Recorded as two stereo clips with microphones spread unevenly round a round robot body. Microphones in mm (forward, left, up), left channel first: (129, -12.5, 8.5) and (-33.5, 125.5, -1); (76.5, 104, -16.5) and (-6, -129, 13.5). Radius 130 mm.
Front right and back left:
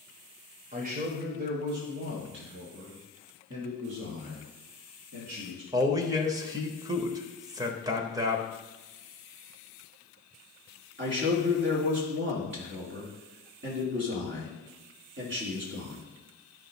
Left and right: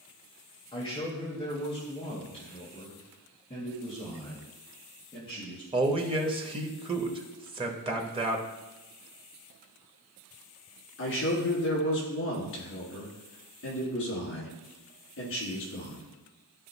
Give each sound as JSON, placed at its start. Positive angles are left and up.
{"t": 0.7, "sound": "a man speaking", "azimuth_deg": 125, "distance_m": 1.2}
{"t": 5.7, "sound": "a man speaking", "azimuth_deg": -170, "distance_m": 0.9}
{"t": 11.0, "sound": "a man speaking", "azimuth_deg": 115, "distance_m": 3.5}